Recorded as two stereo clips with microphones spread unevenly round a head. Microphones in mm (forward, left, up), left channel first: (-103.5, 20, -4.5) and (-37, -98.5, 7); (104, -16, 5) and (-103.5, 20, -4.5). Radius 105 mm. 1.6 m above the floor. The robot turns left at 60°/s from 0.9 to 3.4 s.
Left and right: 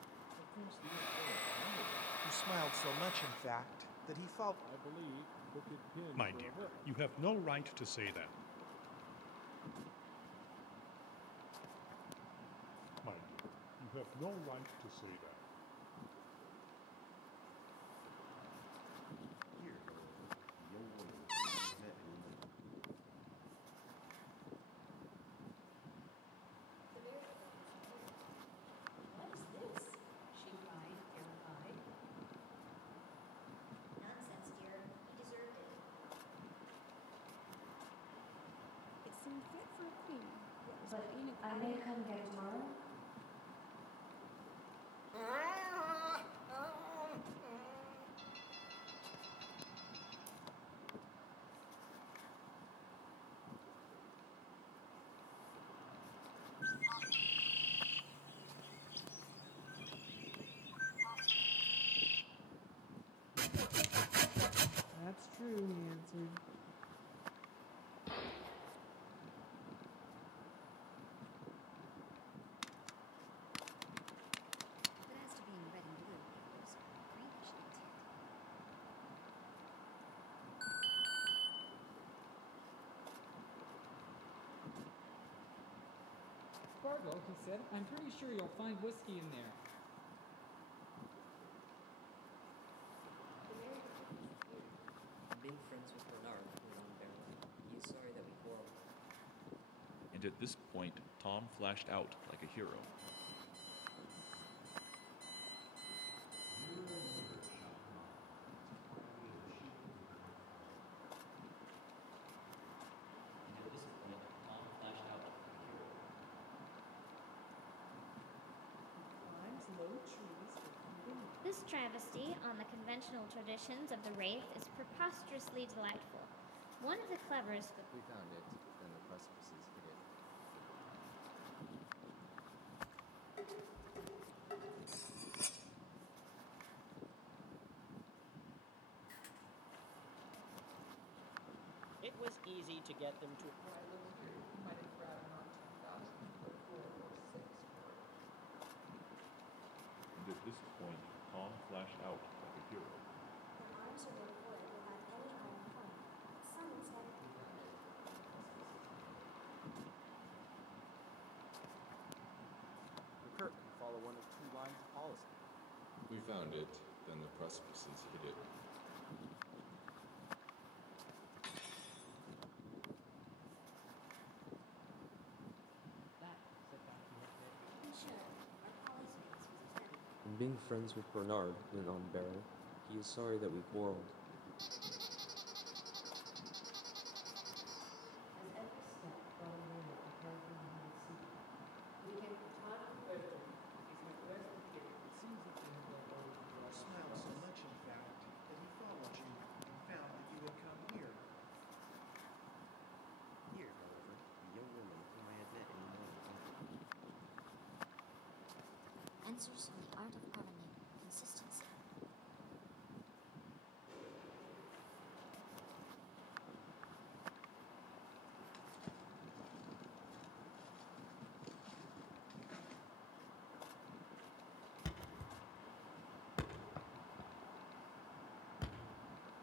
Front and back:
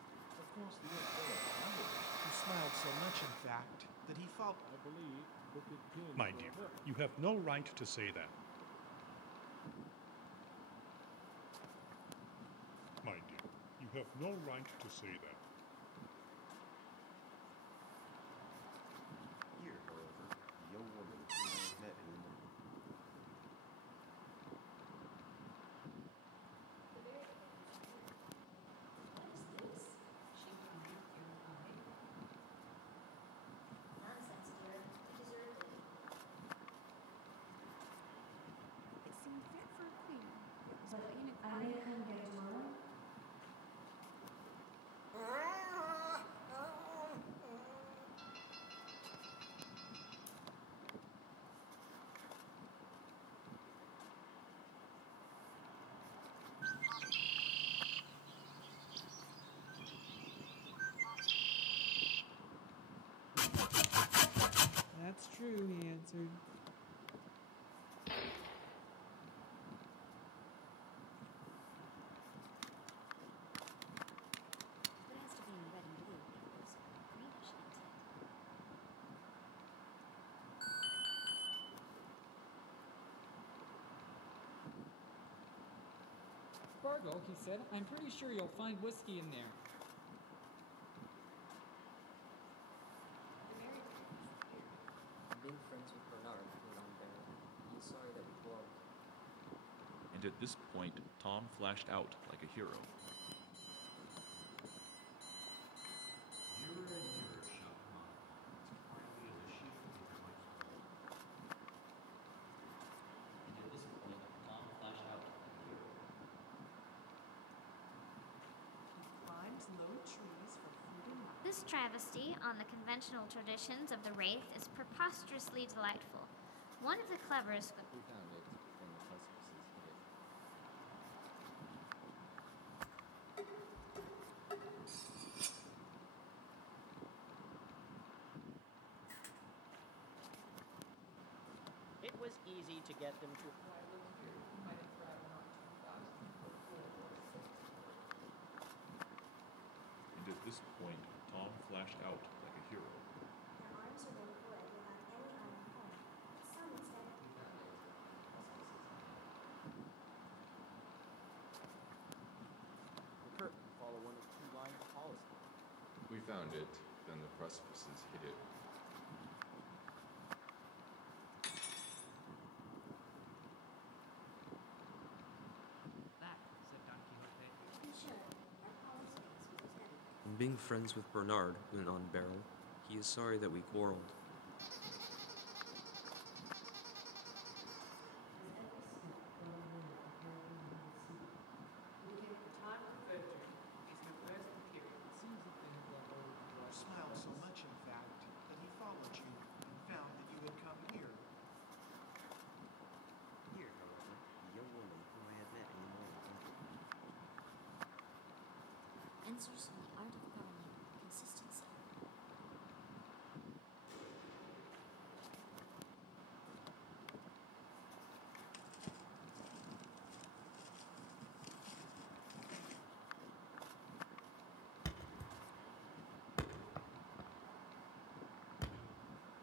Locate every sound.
0.4 s a man speaking: 95° left, 2 m; by 2.1 s 20° left, 2 m
2.2 s a man speaking: 105° right, 1.3 m; by 4.5 s 170° right, 1.3 m
4.6 s a man speaking: 120° right, 0.8 m
6.2 s a man speaking: 120° left, 0.6 m
13.0 s a man speaking: 50° left, 0.9 m
19.6 s a man speaking: 80° left, 2 m
21.3 s a cupboard door: 155° right, 0.6 m
26.9 s a woman speaking: 120° right, 5.5 m
29.1 s a woman speaking: 165° right, 9 m
34.0 s a woman speaking: 85° right, 8.5 m
39.0 s a woman speaking: 170° left, 1.1 m
40.8 s a woman speaking: 140° right, 9 m
45.1 s crying: 120° right, 1.4 m
48.2 s a bell: 100° right, 7 m
50.3 s scissors: 40° right, 4.5 m
56.6 s a bird: 165° right, 0.9 m
63.4 s sawing: 35° right, 0.6 m
64.9 s a woman speaking: 45° left, 1.0 m
68.1 s a gunshot: 45° left, 2.5 m
72.6 s tapping: 145° right, 0.6 m
75.1 s a woman speaking: 75° right, 1.5 m
80.6 s an alarm: 75° right, 3.5 m
86.8 s a man speaking: 55° left, 1.4 m
93.5 s a woman speaking: straight ahead, 5.5 m
95.3 s a man speaking: 80° right, 2.5 m
100.1 s a man speaking: 130° left, 0.6 m
103.0 s an alarm clock: 75° right, 9.5 m
106.5 s a man speaking: 10° left, 9.5 m
113.5 s a man speaking: 70° right, 9.5 m
119.0 s a woman speaking: straight ahead, 2.5 m
121.4 s a woman speaking: 15° right, 0.9 m
127.9 s a man speaking: 120° right, 1.1 m
132.8 s dishes clattering: 55° left, 6 m
134.9 s cutlery clinking: 170° right, 3 m
139.1 s a camera shutter: 70° left, 2.5 m
142.0 s a man speaking: 100° right, 0.7 m
143.6 s a woman speaking: 120° right, 7 m
150.2 s a man speaking: 40° left, 1.5 m
153.6 s a woman speaking: 115° right, 7 m
157.2 s a man speaking: 20° right, 9 m
163.2 s a man speaking: 120° right, 0.8 m
166.1 s a man speaking: 105° right, 2.5 m
171.4 s cutlery clinking: 35° left, 2.5 m
176.2 s a man speaking: 10° left, 1.0 m
177.6 s a woman speaking: 65° right, 4 m
180.2 s a man speaking: straight ahead, 0.6 m
184.6 s a squeak: 110° right, 2.5 m
188.4 s a woman speaking: 145° right, 10 m
192.4 s a woman speaking: 5° left, 7.5 m
195.0 s a man speaking: 50° right, 1.6 m
196.7 s a man speaking: 20° right, 2.5 m
203.5 s a man speaking: 50° right, 1.1 m
209.2 s a woman speaking: 120° right, 1.8 m
213.9 s an explosion: 20° left, 2.5 m
218.5 s a drawer: 35° left, 1.0 m
224.8 s a thud: 55° left, 1.8 m